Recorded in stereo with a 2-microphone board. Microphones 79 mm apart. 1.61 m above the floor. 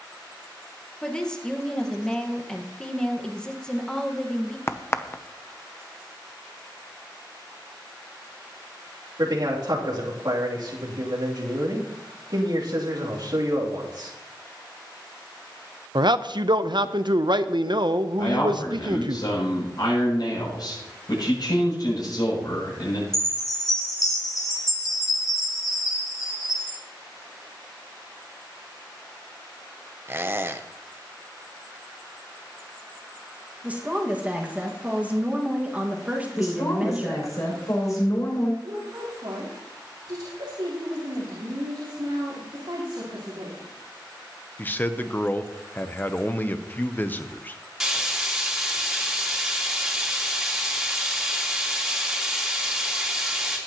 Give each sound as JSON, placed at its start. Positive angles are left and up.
{"t": 1.0, "sound": "a woman speaking", "side_deg": 10, "distance_m": 1.4}
{"t": 4.7, "sound": "a crack", "side_deg": 35, "distance_m": 0.6}
{"t": 9.2, "sound": "a man speaking", "side_deg": -60, "distance_m": 3.0}
{"t": 15.9, "sound": "a man speaking", "side_deg": -70, "distance_m": 0.6}
{"t": 18.2, "sound": "a man speaking", "side_deg": 60, "distance_m": 7.0}
{"t": 23.1, "sound": "a chime", "side_deg": 50, "distance_m": 7.0}
{"t": 30.1, "sound": "a squeak", "side_deg": -30, "distance_m": 0.6}
{"t": 33.6, "sound": "a woman speaking", "side_deg": -20, "distance_m": 1.7}
{"t": 36.4, "sound": "a woman speaking", "side_deg": 45, "distance_m": 6.0}
{"t": 38.6, "sound": "a woman speaking", "side_deg": -75, "distance_m": 3.0}
{"t": 44.6, "sound": "a man speaking", "side_deg": 20, "distance_m": 0.7}
{"t": 47.8, "sound": "frying", "side_deg": -5, "distance_m": 3.0}